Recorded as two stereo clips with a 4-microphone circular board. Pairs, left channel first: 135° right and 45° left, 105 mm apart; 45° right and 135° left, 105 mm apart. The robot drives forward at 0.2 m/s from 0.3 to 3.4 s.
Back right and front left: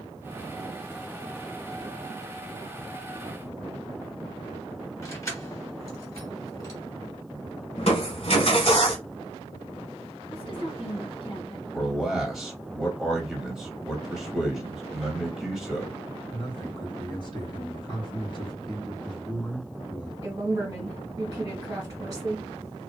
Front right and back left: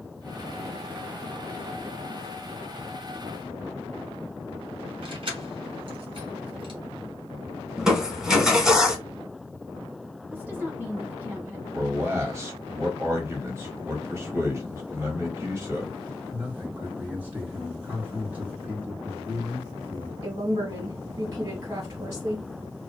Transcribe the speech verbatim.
Alas, what arguments or what persuasions can I make use of? Nothing could reinstate him in the confidence of the people who rule him. A lumberman, you kidded Kraft hoarsely.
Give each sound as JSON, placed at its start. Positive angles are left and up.
{"t": 5.0, "sound": "keys jangling", "azimuth_deg": 165, "distance_m": 1.5}
{"t": 7.8, "sound": "crushing", "azimuth_deg": -140, "distance_m": 1.0}
{"t": 10.3, "sound": "a woman speaking", "azimuth_deg": -160, "distance_m": 2.0}
{"t": 11.7, "sound": "a man speaking", "azimuth_deg": 130, "distance_m": 1.2}
{"t": 16.3, "sound": "a man speaking", "azimuth_deg": -155, "distance_m": 2.0}
{"t": 20.2, "sound": "a woman speaking", "azimuth_deg": 85, "distance_m": 1.5}